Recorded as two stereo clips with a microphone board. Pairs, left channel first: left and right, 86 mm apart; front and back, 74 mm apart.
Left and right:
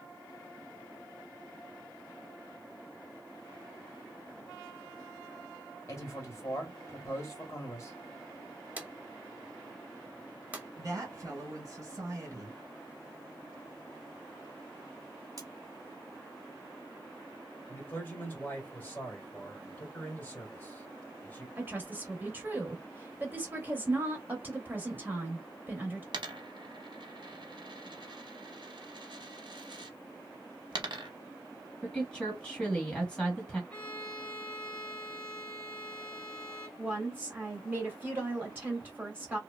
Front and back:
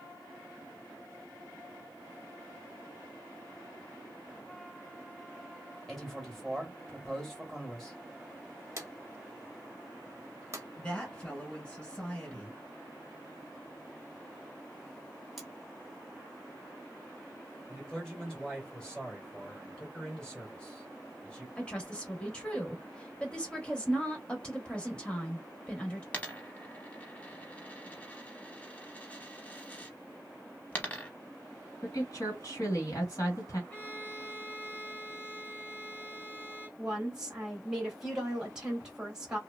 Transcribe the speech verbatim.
eighteen forty-four, proposed for Congress. That fellow in society. And the clergyman's wife was sorry for her and took her into service. And she I trust this will be true, but this work has not, up to the present time, been undertaken. Cricket chirped shrilly outside the tent. Once I made a futile attempt for a Scot.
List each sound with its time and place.
5.9 s a man speaking: 80° left, 1.3 m
8.8 s a drawer: 155° right, 0.6 m
10.8 s a woman speaking: 70° right, 1.7 m
15.4 s cutlery clinking: 95° right, 0.9 m
17.7 s a man speaking: 60° left, 1.6 m
21.6 s a woman speaking: 55° right, 0.9 m
26.1 s a dropped coin: 70° right, 0.7 m
31.8 s a woman speaking: 15° left, 1.7 m
33.7 s a violin: 25° left, 1.3 m
36.8 s a woman speaking: 105° right, 1.4 m